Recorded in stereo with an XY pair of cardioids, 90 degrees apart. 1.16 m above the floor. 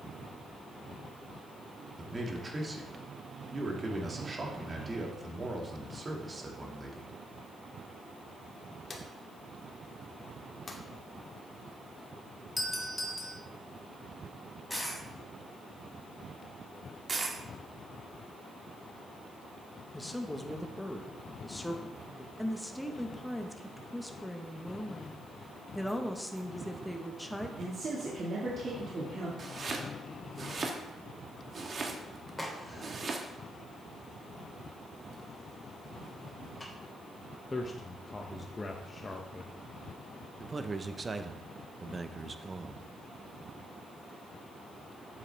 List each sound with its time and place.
2.0 s a man speaking: 35° right, 2 m
8.9 s a drawer: 40° left, 1.7 m
12.6 s a doorbell: 15° left, 2.0 m
14.7 s a dropped coin: 5° left, 3.5 m
17.1 s a dropped coin: 40° right, 1.4 m
19.9 s a man speaking: 10° left, 1.2 m
22.4 s a woman speaking: 5° left, 1.1 m
27.6 s a man speaking: 50° right, 1.9 m
29.4 s chopping: 45° right, 1.4 m
32.4 s a crack: 10° left, 3 m
37.5 s a man speaking: 25° left, 0.8 m
40.4 s a man speaking: 30° right, 0.8 m